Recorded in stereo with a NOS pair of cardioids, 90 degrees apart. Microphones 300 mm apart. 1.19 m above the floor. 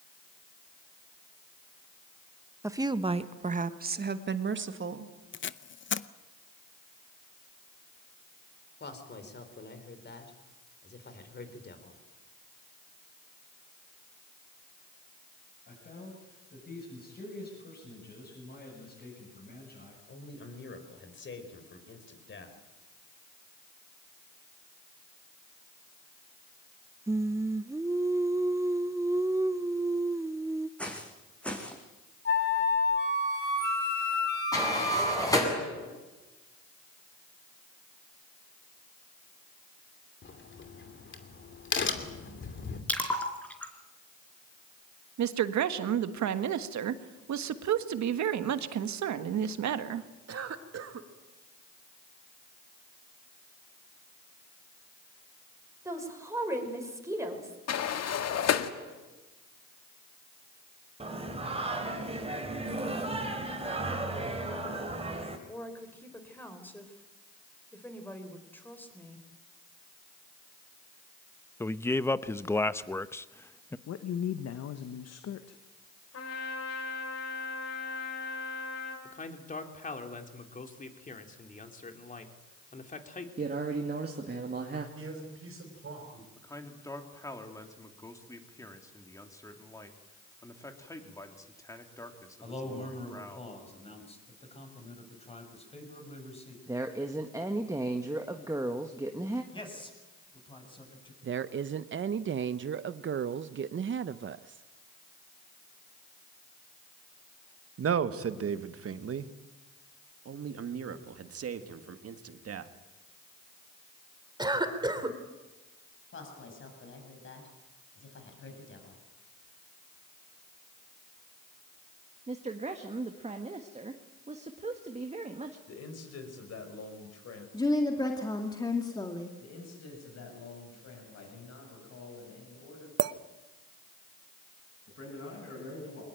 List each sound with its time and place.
2.6 s a woman speaking: 10° right, 1.4 m; by 5.1 s 45° right, 2 m
5.3 s tape being pulled: 40° left, 0.7 m
8.8 s a woman speaking: 35° left, 4.5 m
15.7 s a man speaking: 30° left, 8.5 m
20.1 s a man speaking: 40° left, 4.5 m
27.1 s singing: 10° right, 0.5 m
30.8 s footsteps: 5° left, 4.5 m
32.2 s a flute: 35° left, 6.5 m
34.5 s a sliding door: 10° left, 7 m
40.2 s a crack: 40° left, 2.5 m
42.9 s a splash: 5° left, 3.5 m
45.2 s a woman speaking: 65° right, 1.5 m
50.3 s a cough: 55° right, 2.5 m
55.9 s a woman speaking: 10° right, 5.5 m
57.7 s a sliding door: 60° left, 1.6 m
61.0 s singing: 20° right, 3.5 m
65.5 s a woman speaking: 5° left, 4 m
71.6 s a man speaking: 10° left, 0.8 m
73.9 s a man speaking: 60° left, 1.3 m
76.1 s a trumpet: 50° left, 5.5 m
79.0 s a man speaking: 25° left, 3 m
83.4 s a man speaking: 35° right, 2.5 m
85.0 s a man speaking: 45° right, 5 m
86.4 s a man speaking: 10° left, 3.5 m
92.4 s a man speaking: 20° left, 6 m
96.7 s a woman speaking: 10° right, 1.5 m
99.5 s a man speaking: 15° left, 8 m
101.2 s a woman speaking: 40° right, 0.7 m
107.8 s a man speaking: 50° right, 1.4 m
110.2 s a man speaking: 50° right, 1.9 m
114.4 s a cough: 15° right, 4 m
116.1 s a woman speaking: 40° left, 6.5 m
122.3 s a woman speaking: 20° right, 1.5 m
125.7 s a man speaking: 55° left, 5.5 m
127.5 s a woman speaking: 15° left, 2 m
129.4 s a man speaking: 60° left, 8 m
133.0 s a clink: 55° right, 0.7 m
134.9 s a man speaking: 50° left, 10 m